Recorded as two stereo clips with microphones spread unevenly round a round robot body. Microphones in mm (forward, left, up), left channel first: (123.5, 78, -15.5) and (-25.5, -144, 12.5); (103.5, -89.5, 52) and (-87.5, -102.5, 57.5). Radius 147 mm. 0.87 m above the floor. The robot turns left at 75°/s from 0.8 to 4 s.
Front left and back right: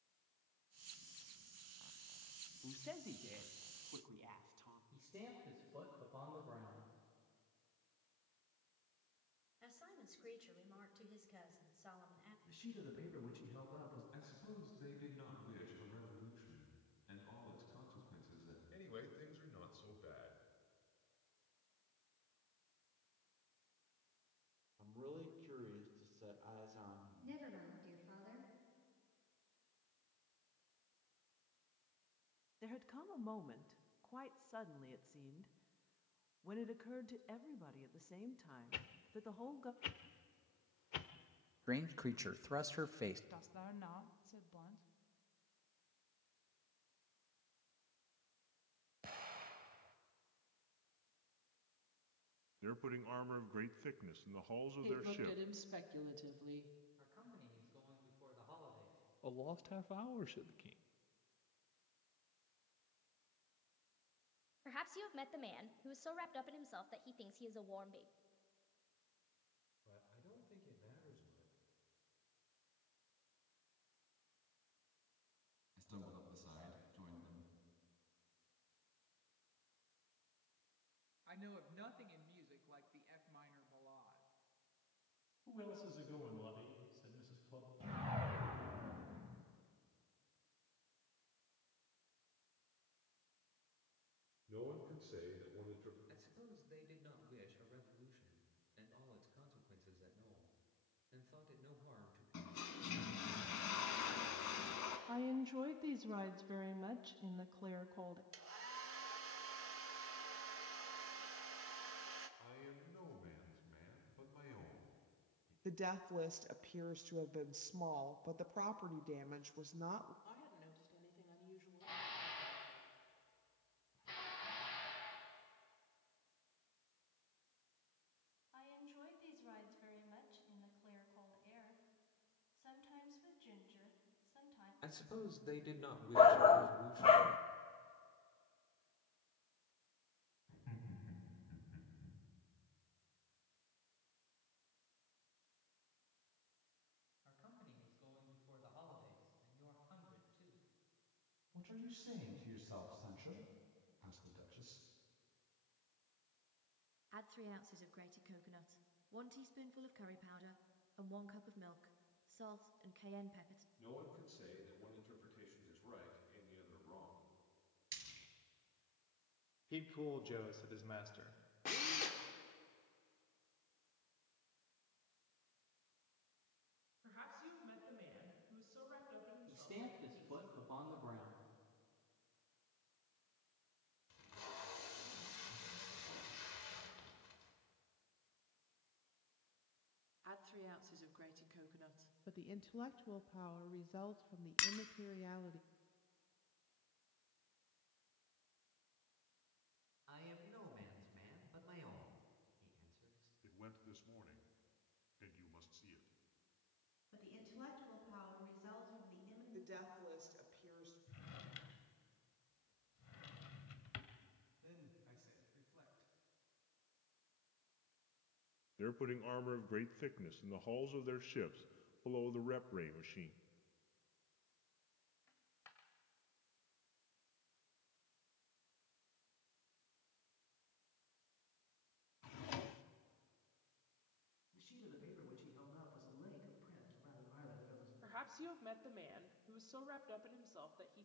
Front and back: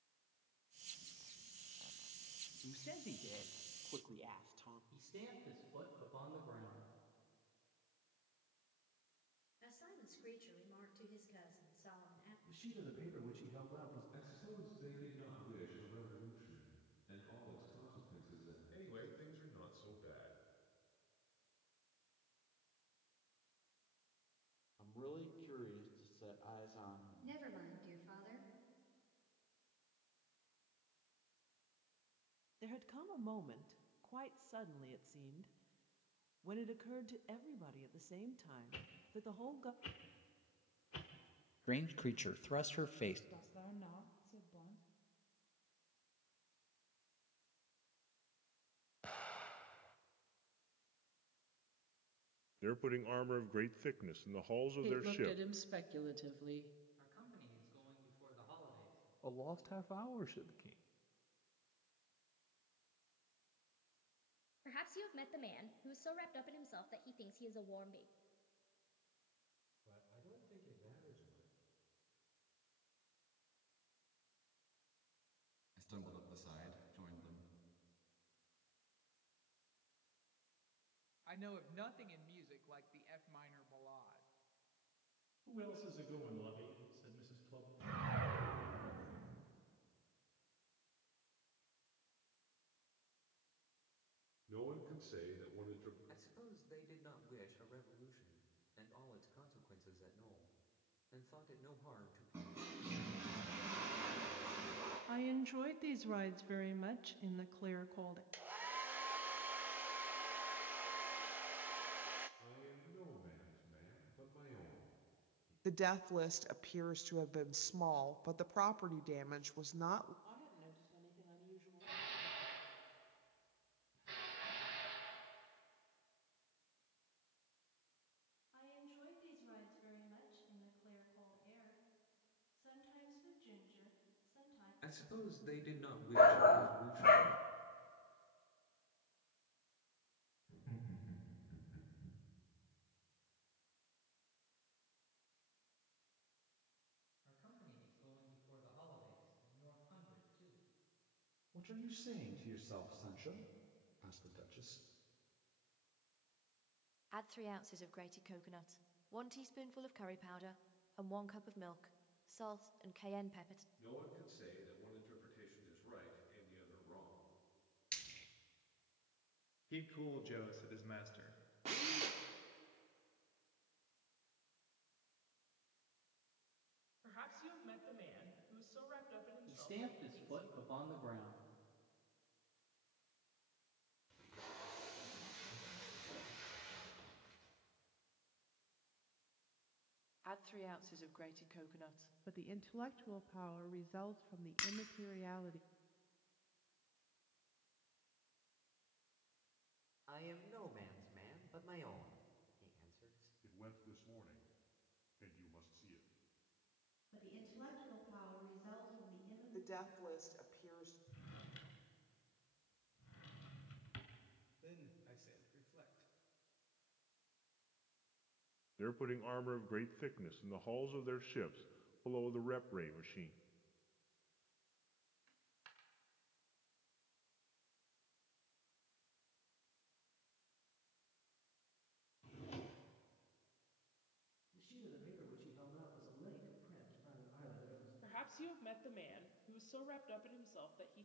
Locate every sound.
2.6 s a woman speaking: 10° right, 1.5 m; by 4.8 s 115° right, 1.5 m
4.9 s a man speaking: 155° left, 3 m
9.6 s a woman speaking: 35° right, 4 m
12.4 s a man speaking: 115° left, 5 m
14.1 s a man speaking: 65° left, 7 m
18.7 s a man speaking: 20° left, 4 m
24.8 s a man speaking: 55° right, 3 m
27.2 s a woman speaking: 175° left, 6.5 m
32.6 s a woman speaking: 135° left, 0.7 m
38.7 s a whoosh: 40° left, 1.0 m
41.7 s a man speaking: 45° right, 0.9 m
43.3 s a woman speaking: 65° left, 1.1 m
49.0 s an explosion: 80° right, 0.9 m
52.6 s a man speaking: 135° right, 0.6 m
54.8 s a woman speaking: 155° right, 1.3 m
57.0 s a man speaking: 160° left, 3 m
59.2 s a man speaking: 60° left, 0.6 m
64.7 s a woman speaking: 30° right, 1.1 m
69.8 s a man speaking: 120° left, 3 m
75.8 s a man speaking: 170° right, 7.5 m
81.3 s a woman speaking: 175° right, 1.2 m
85.5 s a man speaking: 135° left, 6 m
87.8 s a whoosh: 165° left, 1.9 m
94.5 s a man speaking: 175° left, 2 m
96.1 s a man speaking: 70° right, 4 m
102.3 s a toilet flushing: 105° left, 1.9 m
105.1 s a woman speaking: 160° left, 1.0 m
108.3 s a hair dryer: 95° right, 1.1 m
112.4 s a man speaking: 70° left, 3 m
115.7 s a woman speaking: 170° left, 0.6 m
120.2 s a woman speaking: 120° left, 2.5 m
121.8 s dishes clattering: 135° left, 5 m
128.5 s a woman speaking: 50° left, 5 m
134.8 s a man speaking: 15° right, 3 m
136.2 s a shout: straight ahead, 0.7 m
140.5 s laughter: 35° left, 6.5 m
147.2 s a man speaking: 55° left, 4 m
151.5 s a man speaking: 150° right, 2.5 m
157.1 s a woman speaking: 85° right, 1.1 m
163.8 s a man speaking: 10° right, 8.5 m
167.9 s frying: 80° right, 3 m
169.7 s a man speaking: 15° right, 1.6 m
171.7 s a drill: 120° left, 2 m
177.0 s a woman speaking: 175° right, 4.5 m
179.5 s a man speaking: 155° right, 2.5 m
184.1 s tape being pulled: 90° left, 3 m
190.2 s a woman speaking: 80° right, 1.5 m
192.3 s a woman speaking: 70° left, 0.6 m
194.6 s breaking glass: 25° left, 1.1 m
200.1 s a man speaking: 100° right, 3 m
203.4 s a man speaking: 85° left, 2 m
207.1 s a woman speaking: 35° left, 8.5 m
209.5 s a woman speaking: 70° right, 3.5 m
211.1 s a drawer: 30° left, 1.6 m
214.6 s a man speaking: 145° right, 4 m
218.8 s a man speaking: 80° left, 0.6 m
225.3 s a dropped coin: 140° left, 1.3 m
232.2 s a drawer: 75° left, 0.7 m
234.5 s a man speaking: 75° left, 8.5 m
238.0 s a woman speaking: 45° right, 1.8 m